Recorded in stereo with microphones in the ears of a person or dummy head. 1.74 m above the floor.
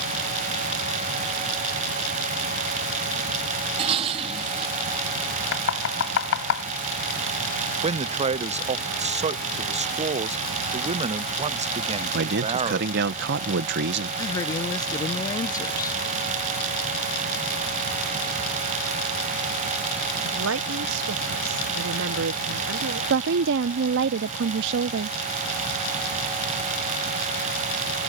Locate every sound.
3.8 s dishes clattering: 30° right (ahead or behind)
5.5 s knocking: 85° left
7.8 s a man speaking: 30° right (ahead or behind)
12.1 s a man speaking: 60° right (ahead or behind)
14.2 s a man speaking: 20° left (ahead or behind)
20.2 s a woman speaking: 80° right
23.1 s a woman speaking: 65° right (ahead or behind)